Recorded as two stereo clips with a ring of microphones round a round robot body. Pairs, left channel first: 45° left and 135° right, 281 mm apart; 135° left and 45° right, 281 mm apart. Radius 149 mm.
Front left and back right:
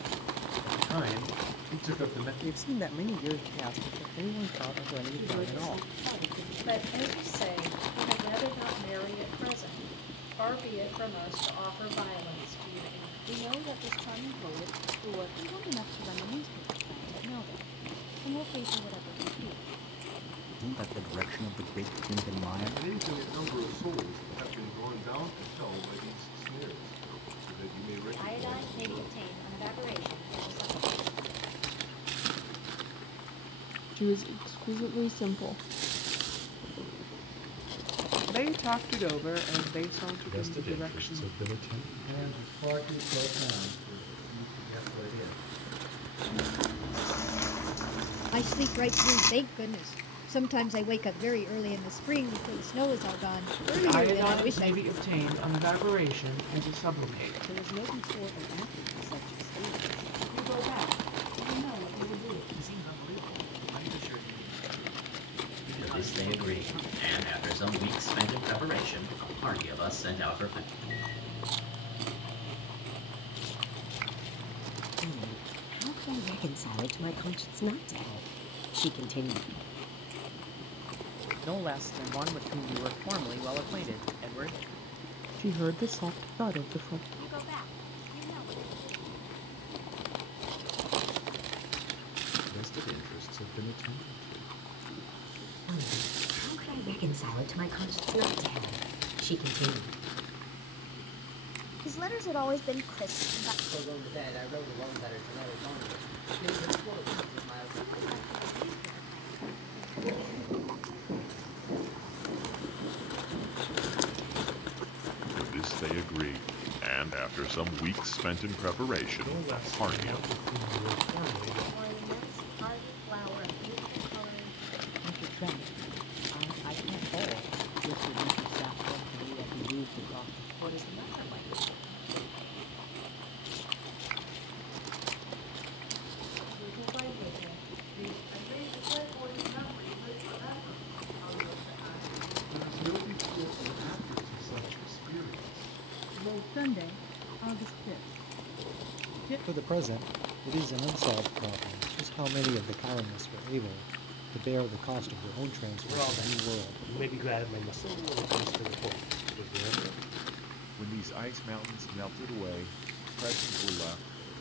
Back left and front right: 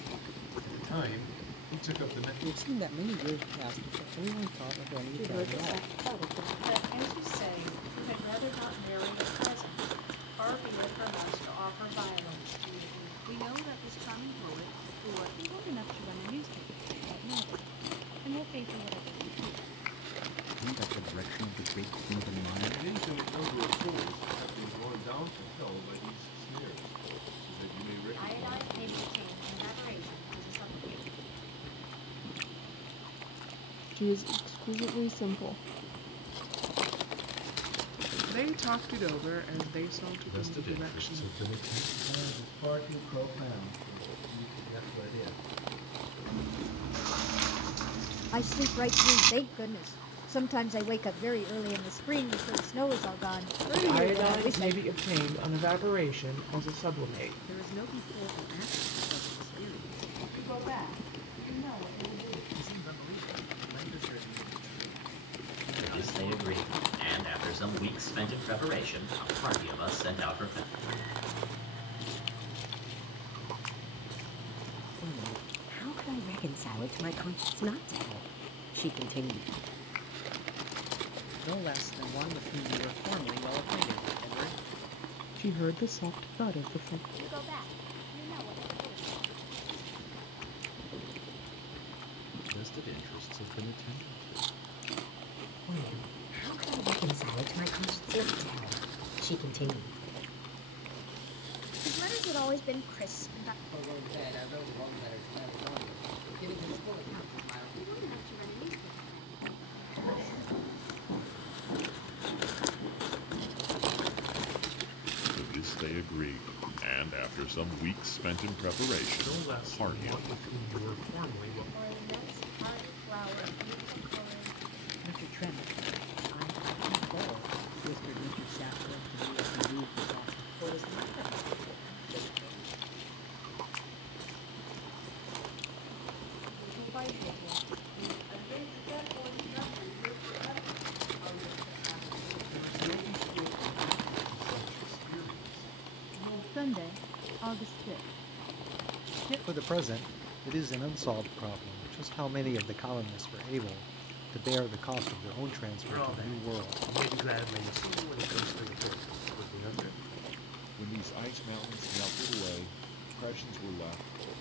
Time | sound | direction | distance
0.6 | a man speaking | 140° left | 3.5 m
2.4 | a man speaking | 20° right | 0.6 m
5.1 | a woman speaking | 135° right | 2.5 m
6.7 | a woman speaking | 105° left | 3 m
13.3 | a woman speaking | 70° right | 1.7 m
15.4 | a woman speaking | 15° right | 0.9 m
20.6 | a man speaking | 135° left | 0.7 m
22.8 | a man speaking | 175° right | 4.5 m
28.1 | a woman speaking | 110° left | 3.5 m
34.0 | a woman speaking | 95° left | 0.7 m
38.3 | a woman speaking | 35° right | 1.4 m
40.3 | a man speaking | 165° left | 2.5 m
42.1 | a man speaking | 175° left | 4 m
46.3 | chewing | 35° right | 0.5 m
48.3 | a woman speaking | 65° left | 0.6 m
53.7 | a woman speaking | 110° right | 1.8 m
57.5 | a man speaking | 105° left | 0.8 m
60.2 | a woman speaking | 140° left | 5 m
62.5 | a man speaking | 175° right | 4 m
65.8 | a man speaking | 100° left | 8 m
70.7 | a microwave | 90° left | 8.5 m
75.0 | a woman speaking | 65° left | 0.7 m
81.4 | a man speaking | 150° left | 0.8 m
85.4 | a woman speaking | 150° left | 0.7 m
87.1 | a woman speaking | 35° left | 1.5 m
92.5 | a man speaking | 95° left | 1.8 m
95.7 | a woman speaking | 170° right | 3 m
101.8 | a woman speaking | 115° left | 0.7 m
103.6 | a man speaking | 145° left | 6 m
107.8 | a woman speaking | 175° right | 7 m
109.4 | footsteps | 140° left | 1.3 m
115.4 | a man speaking | 130° left | 0.7 m
119.2 | a man speaking | 175° left | 1.8 m
121.7 | a woman speaking | 90° right | 2.5 m
125.0 | a man speaking | 105° left | 0.7 m
130.6 | a man speaking | 70° left | 3.5 m
136.6 | a woman speaking | 175° left | 4 m
138.3 | a woman speaking | 75° left | 7.5 m
142.5 | a man speaking | 150° left | 6.5 m
146.6 | a woman speaking | 45° left | 0.7 m
149.5 | a man speaking | 130° right | 0.6 m
155.8 | a man speaking | 105° left | 1.8 m
160.8 | a man speaking | 160° left | 0.9 m